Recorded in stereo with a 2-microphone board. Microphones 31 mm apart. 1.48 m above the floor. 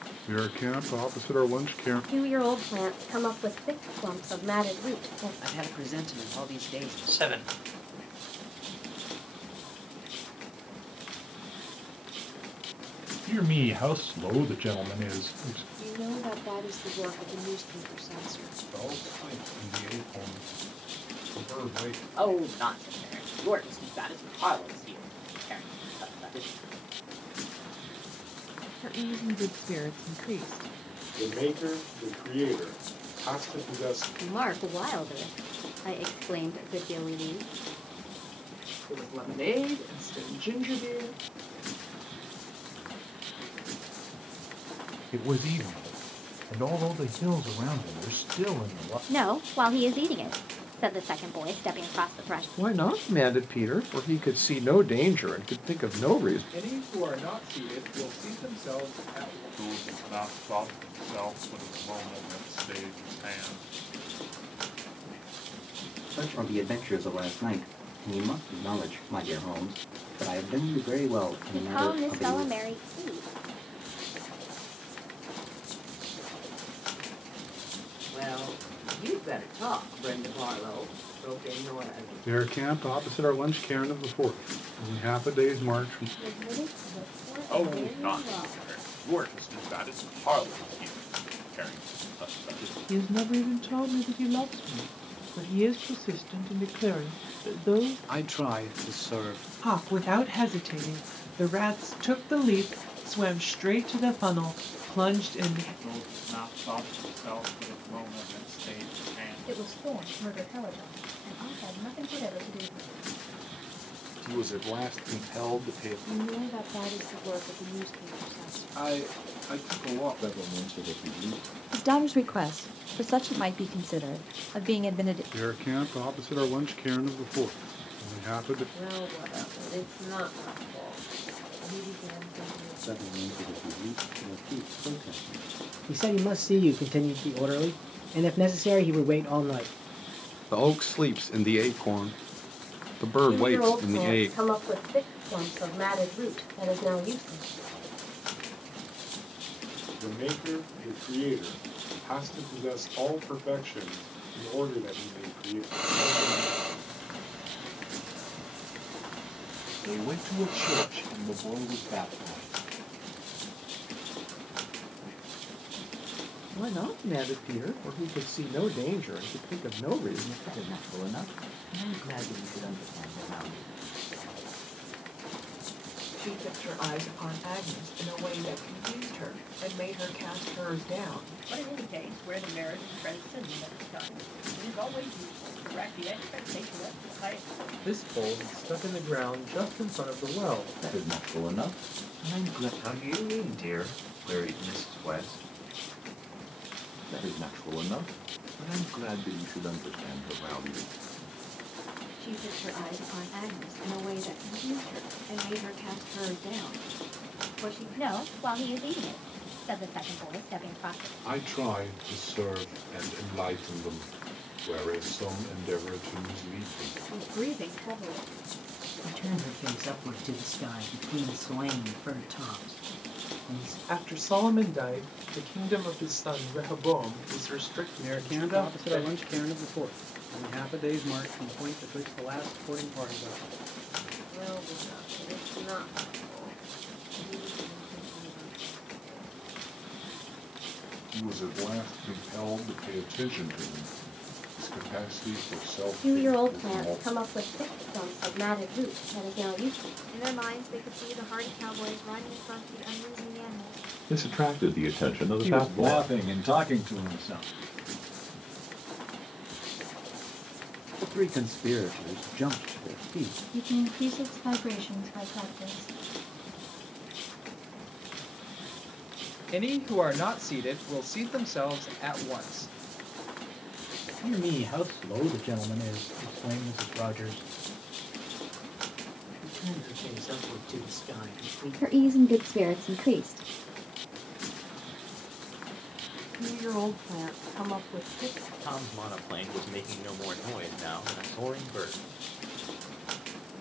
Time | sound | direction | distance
0.3 | a man speaking | 70° left (ahead or behind) | 0.5 m
2.1 | a woman speaking | 5° left (ahead or behind) | 1.1 m
5.4 | a man speaking | 10° right (ahead or behind) | 0.8 m
7.1 | a man speaking | 55° right (ahead or behind) | 0.9 m
13.3 | a man speaking | 55° right (ahead or behind) | 0.9 m
15.8 | a woman speaking | centre (ahead or behind) | 1.1 m
18.7 | a man speaking | 10° right (ahead or behind) | 3 m
22.2 | a man speaking | 5° left (ahead or behind) | 1.1 m
28.8 | a woman speaking | 40° left (ahead or behind) | 0.5 m
31.1 | a man speaking | centre (ahead or behind) | 2.5 m
34.2 | a woman speaking | 60° left (ahead or behind) | 1.1 m
38.9 | a woman speaking | 10° right (ahead or behind) | 1.6 m
45.1 | a man speaking | 90° right | 0.6 m
49.1 | a woman speaking | 60° right (ahead or behind) | 0.5 m
52.6 | a man speaking | 70° left (ahead or behind) | 0.6 m
56.5 | a woman speaking | 5° left (ahead or behind) | 2.5 m
59.6 | a man speaking | 25° right (ahead or behind) | 1.2 m
66.2 | a man speaking | 10° left (ahead or behind) | 1.7 m
71.5 | a woman speaking | 50° right (ahead or behind) | 0.7 m
78.1 | a woman speaking | 10° right (ahead or behind) | 1.7 m
82.2 | a man speaking | 65° left (ahead or behind) | 1.0 m
86.2 | a woman speaking | 15° right (ahead or behind) | 1.1 m
87.5 | a man speaking | 55° left (ahead or behind) | 0.9 m
92.9 | a woman speaking | 40° left (ahead or behind) | 0.9 m
98.1 | a man speaking | 5° right (ahead or behind) | 0.8 m
99.6 | a woman speaking | centre (ahead or behind) | 1.0 m
105.8 | a man speaking | 20° left (ahead or behind) | 2.5 m
109.5 | a woman speaking | 15° right (ahead or behind) | 2 m
114.2 | a man speaking | 35° right (ahead or behind) | 1.3 m
116.1 | a woman speaking | 55° left (ahead or behind) | 0.9 m
118.8 | a man speaking | 20° left (ahead or behind) | 2.5 m
120.2 | a man speaking | 20° left (ahead or behind) | 0.9 m
121.7 | a woman speaking | 10° right (ahead or behind) | 0.5 m
125.3 | a man speaking | 25° right (ahead or behind) | 0.6 m
128.7 | a woman speaking | 10° right (ahead or behind) | 2.5 m
132.9 | a man speaking | 20° left (ahead or behind) | 2.5 m
135.9 | a man speaking | 25° right (ahead or behind) | 0.5 m
140.5 | a man speaking | 40° left (ahead or behind) | 0.6 m
143.3 | a woman speaking | 20° left (ahead or behind) | 2 m
150.0 | a man speaking | 5° left (ahead or behind) | 1.6 m
155.7 | snoring | 25° right (ahead or behind) | 1.2 m
159.8 | a man speaking | 15° right (ahead or behind) | 2.5 m
166.6 | a man speaking | 70° left (ahead or behind) | 0.7 m
170.4 | a man speaking | 60° left (ahead or behind) | 1.3 m
176.2 | a woman speaking | 20° left (ahead or behind) | 2 m
181.5 | a man speaking | 55° left (ahead or behind) | 1.5 m
187.8 | a man speaking | 20° left (ahead or behind) | 0.8 m
190.8 | a man speaking | 20° right (ahead or behind) | 1.9 m
192.8 | a man speaking | 20° left (ahead or behind) | 2 m
197.1 | a man speaking | 5° left (ahead or behind) | 0.9 m
202.2 | a woman speaking | centre (ahead or behind) | 1.6 m
207.9 | a woman speaking | 70° left (ahead or behind) | 1.2 m
211.2 | a man speaking | 20° right (ahead or behind) | 3 m
217.0 | a woman speaking | 20° right (ahead or behind) | 2.5 m
219.0 | a man speaking | 25° right (ahead or behind) | 1.9 m
223.9 | a woman speaking | 15° right (ahead or behind) | 1.6 m
228.0 | a man speaking | 5° right (ahead or behind) | 0.8 m
234.3 | a woman speaking | 10° left (ahead or behind) | 2 m
241.1 | a man speaking | 15° right (ahead or behind) | 1.9 m
246.0 | a woman speaking | 20° left (ahead or behind) | 1.4 m
250.1 | a woman speaking | 20° left (ahead or behind) | 1.3 m
254.1 | a man speaking | 5° left (ahead or behind) | 0.8 m
255.4 | a man speaking | 20° right (ahead or behind) | 2 m
261.0 | a man speaking | 30° right (ahead or behind) | 0.6 m
263.5 | a woman speaking | 20° left (ahead or behind) | 2.5 m
269.5 | a woman speaking | 10° left (ahead or behind) | 0.9 m
274.2 | a man speaking | 65° left (ahead or behind) | 0.9 m
279.4 | a man speaking | 10° right (ahead or behind) | 1.6 m
281.8 | a woman speaking | 35° right (ahead or behind) | 0.6 m
286.4 | a woman speaking | 45° right (ahead or behind) | 1.0 m
288.6 | a man speaking | 65° left (ahead or behind) | 0.9 m